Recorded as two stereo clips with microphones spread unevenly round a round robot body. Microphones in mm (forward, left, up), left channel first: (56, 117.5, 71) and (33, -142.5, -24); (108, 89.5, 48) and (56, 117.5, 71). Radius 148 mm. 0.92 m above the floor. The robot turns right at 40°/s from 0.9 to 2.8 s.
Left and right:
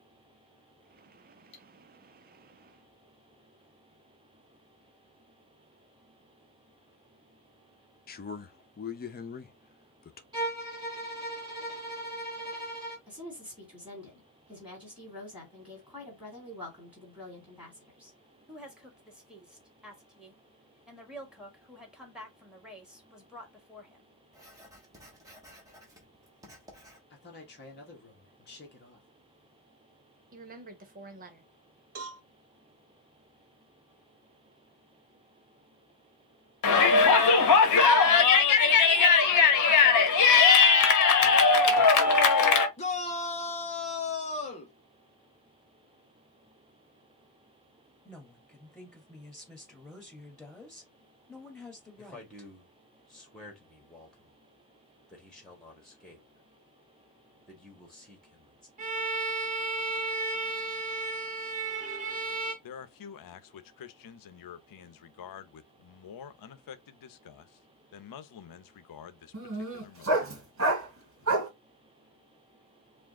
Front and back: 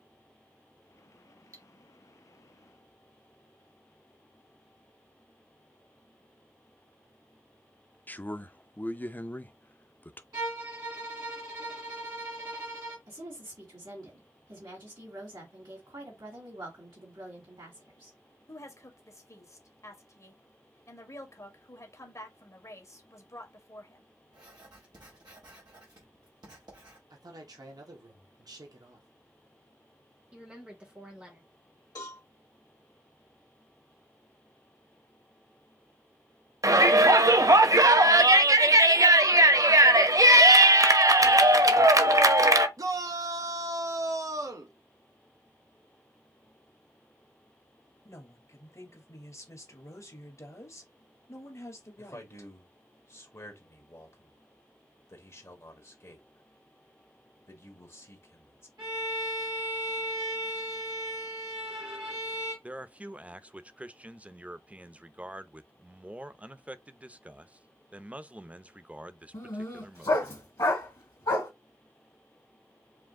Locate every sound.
1.5 s cutlery clinking: 135° left, 1.1 m; by 1.6 s 140° left, 1.1 m
8.1 s a man speaking: 20° left, 0.8 m
10.3 s a violin: straight behind, 1.8 m
13.1 s a woman speaking: straight behind, 2.5 m
18.5 s a woman speaking: 15° right, 1.9 m
24.3 s writing: 170° right, 1.2 m
27.1 s a man speaking: 145° left, 1.4 m
30.3 s a woman speaking: 120° right, 1.3 m
31.9 s a cowbell: 50° right, 2 m
36.6 s a shout: 120° left, 1.2 m
42.8 s a shout: 165° left, 0.8 m
48.0 s a woman speaking: 5° right, 2.5 m
52.0 s a man speaking: 5° right, 1.6 m
58.8 s a violin: 165° right, 1.1 m
62.6 s a man speaking: 75° left, 0.7 m
69.3 s a dog barking: 55° right, 2.5 m